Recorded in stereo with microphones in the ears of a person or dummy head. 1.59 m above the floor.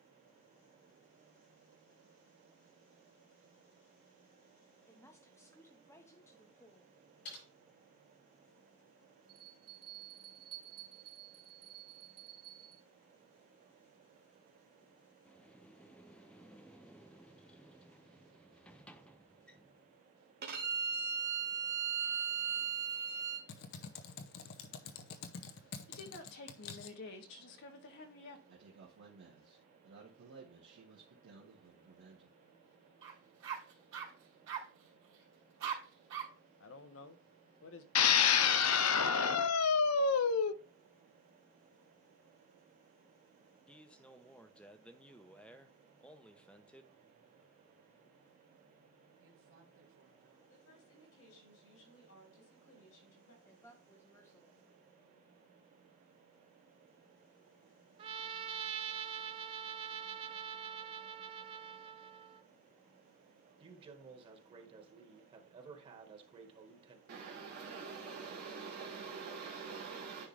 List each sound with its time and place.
4.9 s a woman speaking: 15° left (ahead or behind), 1.1 m
7.2 s typing on a keyboard: 65° left (ahead or behind), 6 m
9.3 s a bell: 30° right (ahead or behind), 1.7 m
15.2 s a sliding door: 10° left (ahead or behind), 0.6 m
20.4 s a violin: 55° right (ahead or behind), 1.0 m
23.5 s typing on a keyboard: 60° left (ahead or behind), 0.7 m
25.9 s a woman speaking: 60° left (ahead or behind), 1.2 m
28.5 s a man speaking: 70° right (ahead or behind), 1.8 m
33.0 s a dog barking: 70° right (ahead or behind), 3.5 m
36.6 s a man speaking: 75° left (ahead or behind), 1.0 m
38.0 s a scream: 75° left (ahead or behind), 0.6 m
43.7 s a man speaking: 10° left (ahead or behind), 0.8 m
49.2 s a woman speaking: 75° right (ahead or behind), 2.5 m
50.5 s a woman speaking: 80° left, 5.5 m
53.4 s a woman speaking: 15° left (ahead or behind), 1.5 m
58.0 s a trumpet: 30° right (ahead or behind), 0.6 m
63.6 s a man speaking: 30° right (ahead or behind), 1.7 m
67.1 s boiling: 50° right (ahead or behind), 1.7 m